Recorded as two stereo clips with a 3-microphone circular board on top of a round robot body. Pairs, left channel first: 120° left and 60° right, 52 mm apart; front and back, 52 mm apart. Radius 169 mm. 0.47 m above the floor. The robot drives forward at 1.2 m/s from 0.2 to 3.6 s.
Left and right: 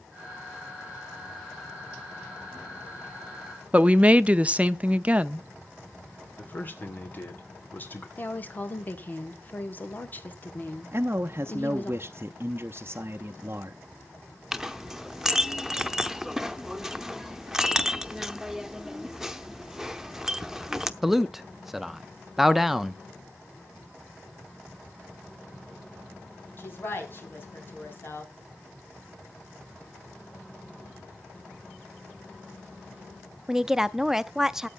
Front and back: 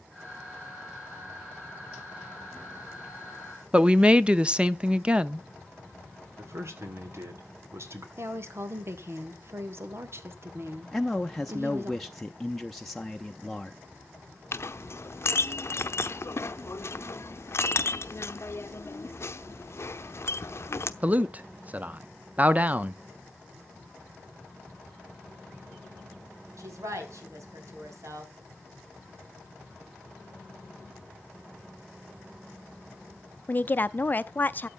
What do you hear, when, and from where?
3.7 s a woman speaking: 120° right, 0.9 m
6.4 s a man speaking: 170° left, 2.5 m
8.2 s a woman speaking: 165° left, 2 m
10.9 s a man speaking: 85° right, 1.0 m
14.5 s a clink: 20° left, 0.9 m
21.0 s a man speaking: 140° right, 0.9 m
26.6 s a woman speaking: 165° left, 4 m
33.5 s a woman speaking: 15° left, 0.8 m